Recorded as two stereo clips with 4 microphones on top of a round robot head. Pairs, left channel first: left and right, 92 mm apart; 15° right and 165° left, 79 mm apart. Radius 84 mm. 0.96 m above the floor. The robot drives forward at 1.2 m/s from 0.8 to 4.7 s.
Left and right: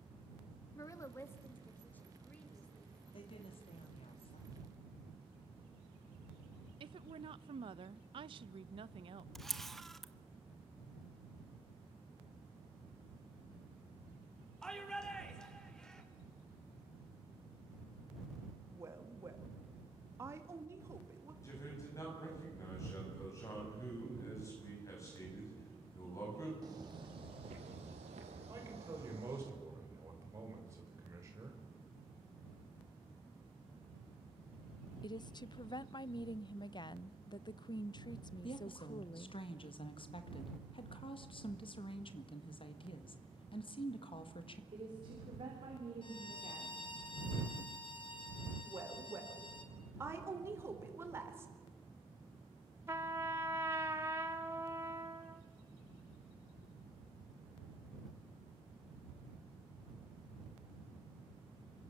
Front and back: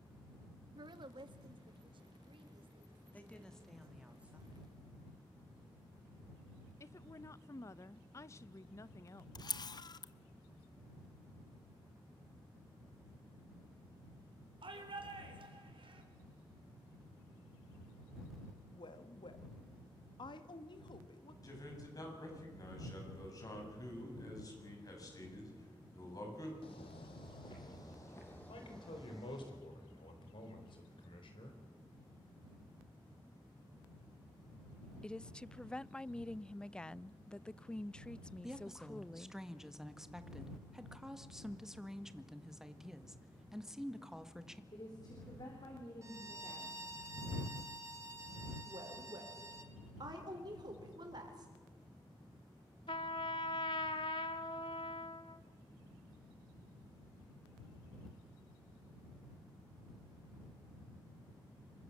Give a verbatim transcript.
Marilla whisked into the kitchen grievously. They didn't stay on the outside. If it were not for Mother, I should read nothing else. Are you ready? Well, well. I only hope it would. Jeffin did not recognize Jean Valjean, who, as we have stated, no longer. I can tell you most important moments of the Commissioner. It is to prevent my meeting him again that the Queen treats me the so episode, cruelly. Strange as unexpected, had caused some disarrangement in his ideas, and seemed to call for change. It is to prevent my meeting him again. Well, well. I only hope it will last.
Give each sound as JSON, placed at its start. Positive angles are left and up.
{"t": 0.8, "sound": "a woman speaking", "azimuth_deg": 140, "distance_m": 1.3}
{"t": 3.1, "sound": "a woman speaking", "azimuth_deg": 60, "distance_m": 2.5}
{"t": 6.8, "sound": "a woman speaking", "azimuth_deg": -65, "distance_m": 0.6}
{"t": 9.3, "sound": "a camera shutter", "azimuth_deg": 5, "distance_m": 0.9}
{"t": 14.6, "sound": "a shout", "azimuth_deg": 175, "distance_m": 4.0}
{"t": 18.7, "sound": "a woman speaking", "azimuth_deg": -30, "distance_m": 1.8}
{"t": 21.4, "sound": "a man speaking", "azimuth_deg": 30, "distance_m": 7.5}
{"t": 26.6, "sound": "footsteps", "azimuth_deg": -30, "distance_m": 2.5}
{"t": 28.5, "sound": "a man speaking", "azimuth_deg": -30, "distance_m": 4.5}
{"t": 35.0, "sound": "a woman speaking", "azimuth_deg": 65, "distance_m": 0.5}
{"t": 38.4, "sound": "a woman speaking", "azimuth_deg": 85, "distance_m": 1.9}
{"t": 44.7, "sound": "a woman speaking", "azimuth_deg": -55, "distance_m": 4.0}
{"t": 46.0, "sound": "a violin", "azimuth_deg": 120, "distance_m": 3.0}
{"t": 48.6, "sound": "a woman speaking", "azimuth_deg": -155, "distance_m": 4.5}
{"t": 52.9, "sound": "a trumpet", "azimuth_deg": -20, "distance_m": 0.7}